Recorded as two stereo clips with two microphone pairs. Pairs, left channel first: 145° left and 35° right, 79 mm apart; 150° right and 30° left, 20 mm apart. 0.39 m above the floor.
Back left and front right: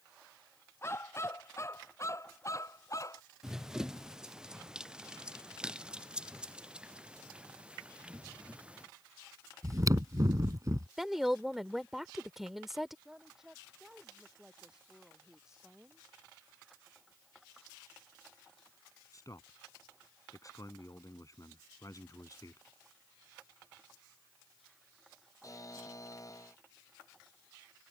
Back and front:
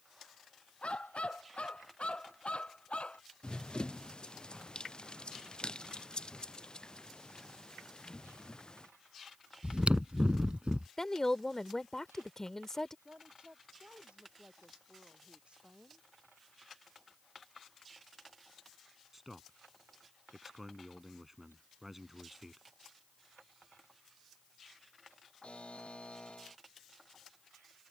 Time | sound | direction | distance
0.8 | a dog barking | 160° right | ?
3.4 | running footsteps | 120° right | ?
9.6 | chewing | 5° left | ?
11.0 | a woman speaking | 120° right | ?
13.1 | a woman speaking | 45° left | ?
19.1 | a man speaking | 100° left | ?
25.4 | a buzzer | 170° right | ?